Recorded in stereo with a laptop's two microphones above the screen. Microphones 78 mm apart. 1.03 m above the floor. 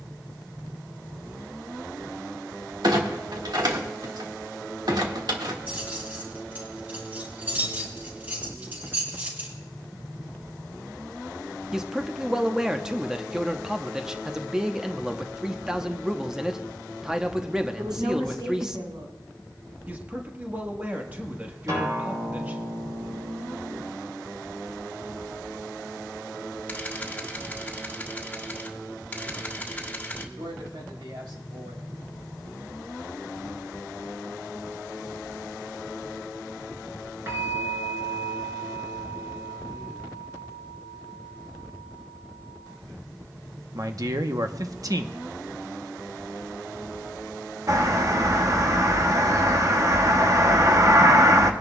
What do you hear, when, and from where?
2.8 s a clunk: 65° right (ahead or behind), 1.7 m
5.7 s keys jangling: 25° right (ahead or behind), 3.5 m
11.7 s a man speaking: 5° right (ahead or behind), 0.7 m
17.8 s a woman speaking: 75° right (ahead or behind), 4.5 m
19.9 s a man speaking: 20° right (ahead or behind), 1.3 m
21.7 s a guitar: 45° right (ahead or behind), 6 m
26.7 s a camera shutter: 20° left (ahead or behind), 1.6 m
30.4 s a man speaking: 75° right (ahead or behind), 3 m
37.3 s a bell: 35° right (ahead or behind), 4.5 m
43.7 s a man speaking: 50° right (ahead or behind), 0.8 m
47.7 s a bird: 45° right (ahead or behind), 0.8 m